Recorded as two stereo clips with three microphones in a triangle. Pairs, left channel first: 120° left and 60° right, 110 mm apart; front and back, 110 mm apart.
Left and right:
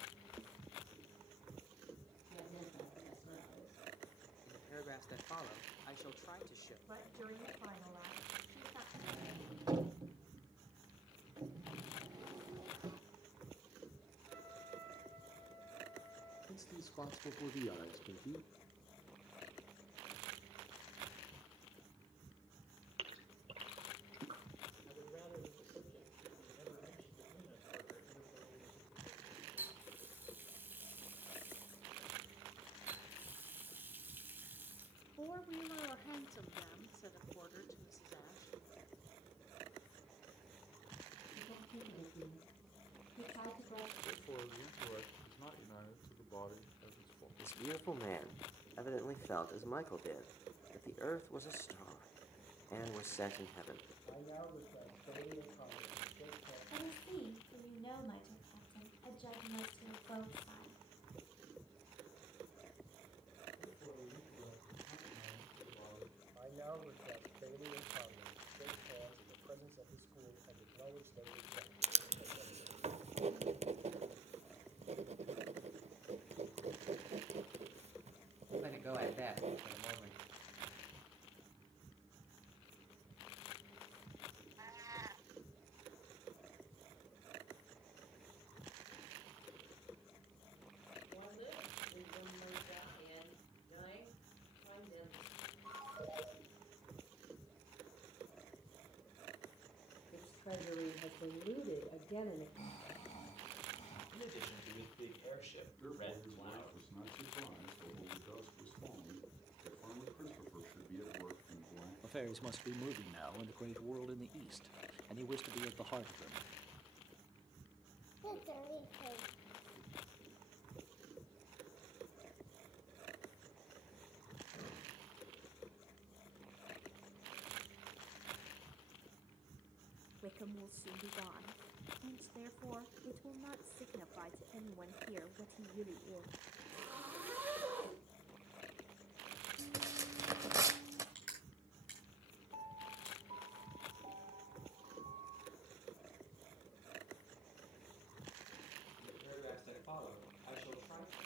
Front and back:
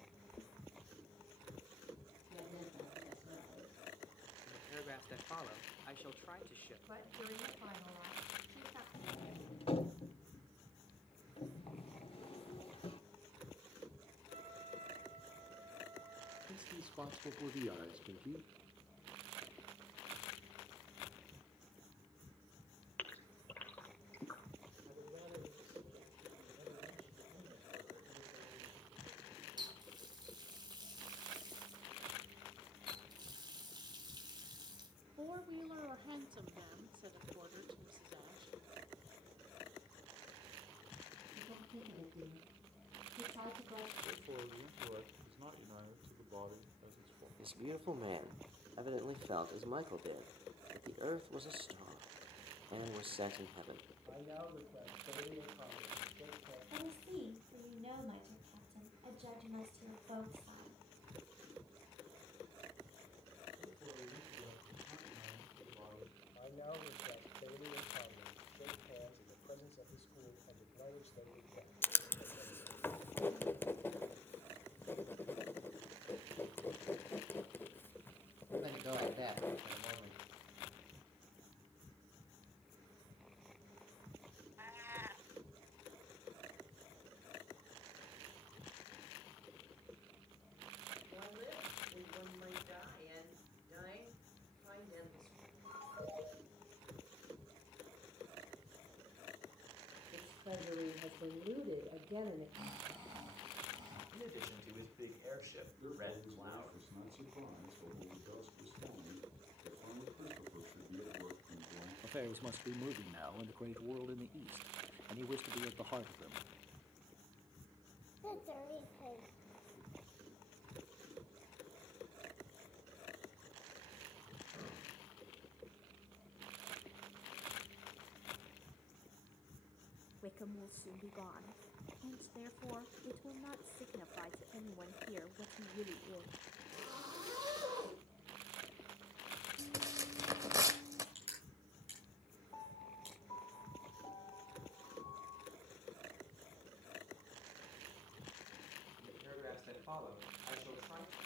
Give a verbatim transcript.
In the paragraphs that follow, I shall try to show. But during the final line, she stopped. Who's responsible for the eyes, Pinky? Four-wheeler or hansom, ma'am, said a porter to Missus Ashe. He tried to grasp Therefore, the intellect is not united to the body as its form. This beautiful man evidently felt, as Michael did, that the earth was a star and was set in heaven. I now request thirty of Congress. Let us see, for you know, my dear Captain, a judgment as to both sides. I now request thirty of Congress shake hands in the presence of the school and acknowledge that it is done. Let it go at that for a moment. One lives and one might die, and dying finds ends. Its treasury has been looted again and again. In addition to his big airship, the Red Cloud was not surprised that when the dusk was falling, that Farmer Christopher should be at work in blank. Affairs must be moving now in the great world in the East, and he wished to be at the heart of them. The dirty pig. Wickham will soon be gone, hence therefore it will not signify to anyone here what he really is. In the paragraphs that follow, I shall try to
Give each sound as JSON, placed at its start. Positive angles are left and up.
{"t": 0.3, "sound": "knocking", "azimuth_deg": 15, "distance_m": 0.6}
{"t": 2.3, "sound": "a woman speaking", "azimuth_deg": 140, "distance_m": 5.5}
{"t": 4.5, "sound": "a man speaking", "azimuth_deg": 70, "distance_m": 1.0}
{"t": 6.9, "sound": "a woman speaking", "azimuth_deg": -120, "distance_m": 4.0}
{"t": 8.9, "sound": "a sliding door", "azimuth_deg": -10, "distance_m": 1.1}
{"t": 14.3, "sound": "a trumpet", "azimuth_deg": -160, "distance_m": 7.0}
{"t": 16.5, "sound": "a man speaking", "azimuth_deg": 110, "distance_m": 1.2}
{"t": 23.0, "sound": "a gasp", "azimuth_deg": -75, "distance_m": 2.0}
{"t": 24.9, "sound": "a man speaking", "azimuth_deg": -165, "distance_m": 2.5}
{"t": 29.6, "sound": "a running tap", "azimuth_deg": -130, "distance_m": 1.9}
{"t": 35.2, "sound": "a woman speaking", "azimuth_deg": 170, "distance_m": 1.2}
{"t": 41.4, "sound": "a woman speaking", "azimuth_deg": 140, "distance_m": 4.5}
{"t": 44.0, "sound": "a man speaking", "azimuth_deg": 165, "distance_m": 1.5}
{"t": 47.4, "sound": "a man speaking", "azimuth_deg": 180, "distance_m": 1.0}
{"t": 54.1, "sound": "a man speaking", "azimuth_deg": 125, "distance_m": 3.0}
{"t": 56.7, "sound": "a woman speaking", "azimuth_deg": 165, "distance_m": 3.5}
{"t": 63.6, "sound": "a man speaking", "azimuth_deg": 130, "distance_m": 5.0}
{"t": 66.3, "sound": "a man speaking", "azimuth_deg": 5, "distance_m": 1.9}
{"t": 71.8, "sound": "writing", "azimuth_deg": -75, "distance_m": 0.7}
{"t": 78.6, "sound": "a man speaking", "azimuth_deg": -130, "distance_m": 3.0}
{"t": 84.6, "sound": "a cat meowing", "azimuth_deg": -115, "distance_m": 0.6}
{"t": 91.1, "sound": "a woman speaking", "azimuth_deg": 125, "distance_m": 9.0}
{"t": 95.7, "sound": "a ringtone", "azimuth_deg": -150, "distance_m": 5.0}
{"t": 100.1, "sound": "a woman speaking", "azimuth_deg": 145, "distance_m": 1.7}
{"t": 102.6, "sound": "snoring", "azimuth_deg": 130, "distance_m": 6.0}
{"t": 104.1, "sound": "a man speaking", "azimuth_deg": 120, "distance_m": 3.5}
{"t": 105.8, "sound": "a man speaking", "azimuth_deg": -160, "distance_m": 5.0}
{"t": 112.0, "sound": "a man speaking", "azimuth_deg": -150, "distance_m": 0.6}
{"t": 118.2, "sound": "a child speaking", "azimuth_deg": 70, "distance_m": 0.7}
{"t": 124.5, "sound": "breathing", "azimuth_deg": 130, "distance_m": 9.5}
{"t": 130.2, "sound": "a woman speaking", "azimuth_deg": -35, "distance_m": 0.6}
{"t": 136.7, "sound": "a zipper", "azimuth_deg": -130, "distance_m": 3.0}
{"t": 139.6, "sound": "tearing paper", "azimuth_deg": -120, "distance_m": 1.1}
{"t": 141.2, "sound": "crushing", "azimuth_deg": -160, "distance_m": 8.0}
{"t": 142.5, "sound": "a piano", "azimuth_deg": -55, "distance_m": 3.0}
{"t": 149.0, "sound": "a man speaking", "azimuth_deg": 120, "distance_m": 4.5}